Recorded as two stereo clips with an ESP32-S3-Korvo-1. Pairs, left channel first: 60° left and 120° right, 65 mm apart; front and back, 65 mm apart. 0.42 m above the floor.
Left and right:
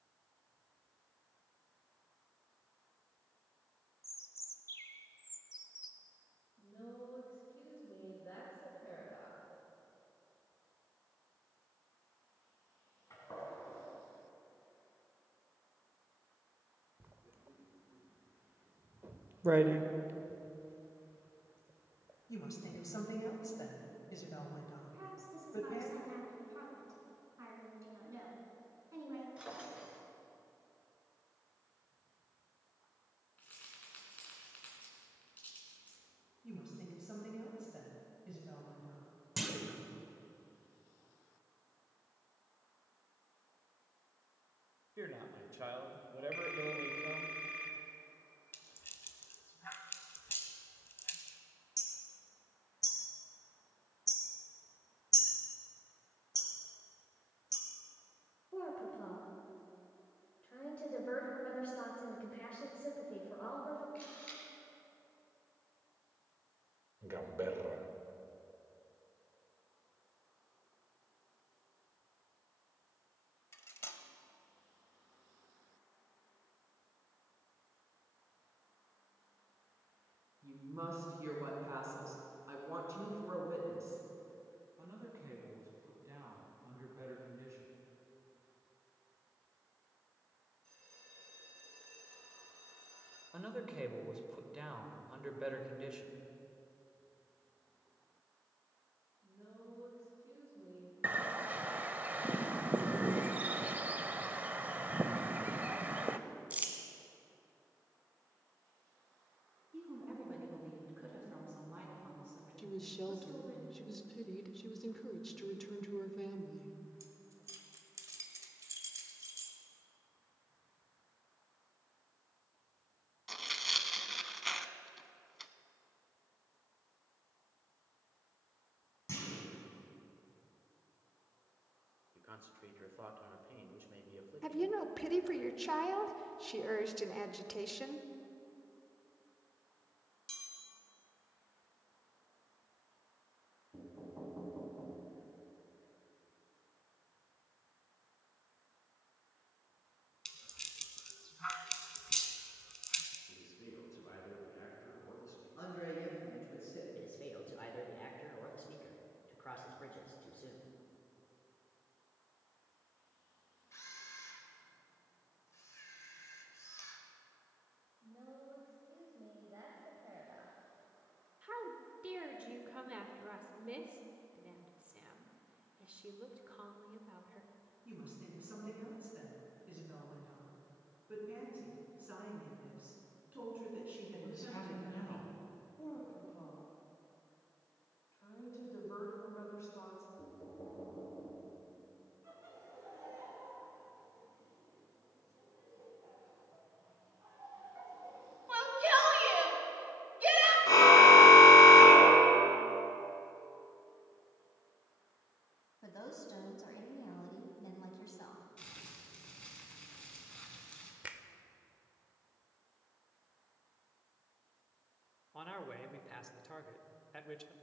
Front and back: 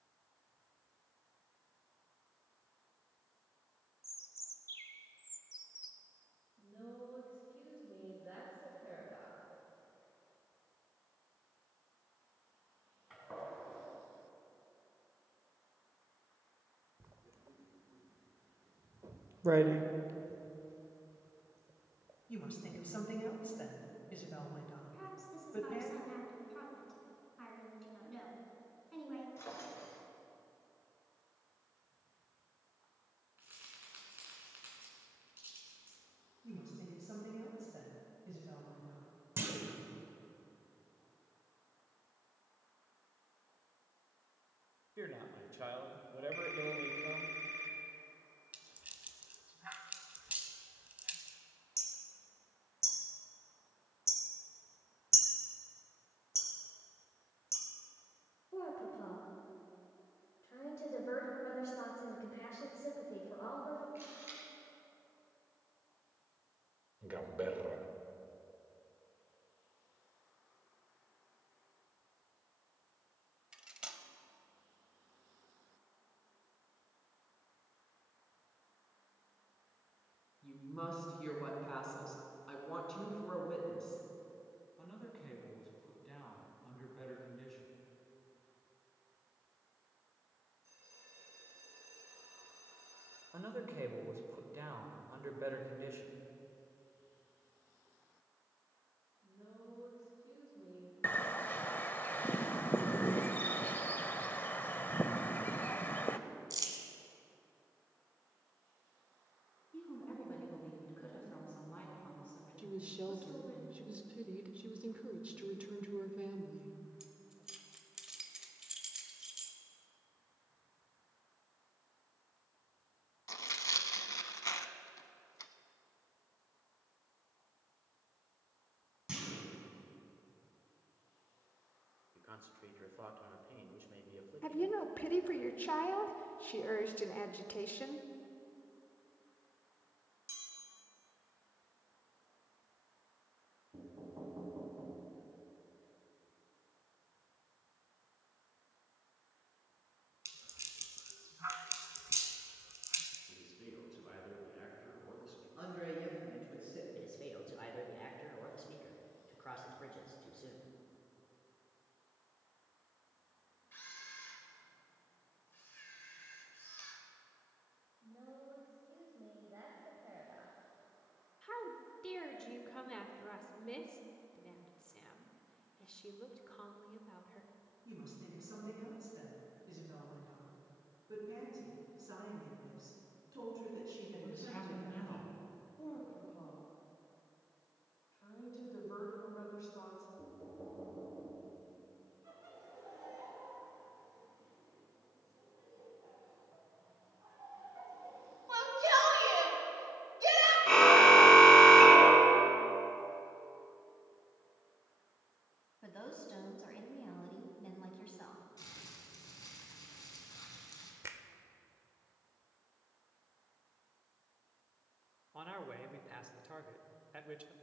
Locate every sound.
4.0 s a bird: 30° left, 0.7 m
6.6 s a woman speaking: 120° left, 6 m
13.1 s a gunshot: 95° left, 4 m
17.0 s writing: 165° right, 0.7 m
22.3 s a woman speaking: 65° left, 2.5 m
24.9 s a woman speaking: 85° right, 4 m
29.4 s a drawer: 45° right, 2.5 m
33.4 s keys jangling: 125° left, 3 m
36.4 s a woman speaking: 160° left, 2 m
39.4 s a clunk: 150° left, 1.4 m
45.0 s a man speaking: 150° right, 1.4 m
46.3 s a phone ringing: 170° left, 1.4 m
48.5 s a rattle: 115° left, 1.0 m
51.8 s hammering: 45° left, 2.5 m
58.5 s a woman speaking: straight ahead, 1.9 m
64.0 s a camera shutter: 130° left, 5 m
67.0 s a man speaking: 130° right, 1.1 m
73.5 s cutlery clinking: 105° left, 0.9 m
80.4 s a woman speaking: 80° right, 3.5 m
84.8 s a man speaking: 85° right, 3 m
90.6 s a bell: 140° left, 4.5 m
93.3 s a man speaking: 165° left, 1.5 m
99.2 s a woman speaking: 165° right, 6 m
101.0 s a bird: 60° right, 0.5 m
106.5 s crumpling: 175° left, 1.6 m
109.7 s a woman speaking: 65° right, 5 m
112.6 s a woman speaking: 140° left, 1.2 m
117.0 s keys jangling: 100° right, 1.3 m
123.3 s tearing paper: 30° right, 0.6 m
129.1 s a clunk: 105° left, 4 m
132.2 s a man speaking: 155° right, 1.1 m
134.4 s a woman speaking: 25° right, 0.8 m
140.3 s a chime: 140° left, 2.5 m
143.7 s knocking: 165° left, 2 m
150.2 s a rattle: 140° left, 1.1 m
153.3 s a man speaking: 95° left, 4 m
155.6 s a man speaking: 110° left, 6.5 m
156.9 s a man speaking: 45° left, 1.5 m
163.7 s a camera shutter: 45° left, 1.8 m
168.0 s a woman speaking: 145° right, 1.7 m
171.4 s a woman speaking: 65° right, 1.0 m
177.8 s a woman speaking: 175° left, 5 m
184.2 s a man speaking: 60° left, 3.5 m
185.8 s a woman speaking: 25° left, 3 m
190.2 s knocking: 110° left, 4.5 m
192.2 s laughter: 155° right, 4.5 m
198.5 s a shout: 175° left, 2 m
200.7 s a car horn: 80° left, 2.5 m
205.8 s a woman speaking: 70° left, 2 m
208.6 s crumpling: 15° right, 2.5 m
211.0 s a finger snap: straight behind, 0.8 m
215.3 s a man speaking: 130° left, 0.9 m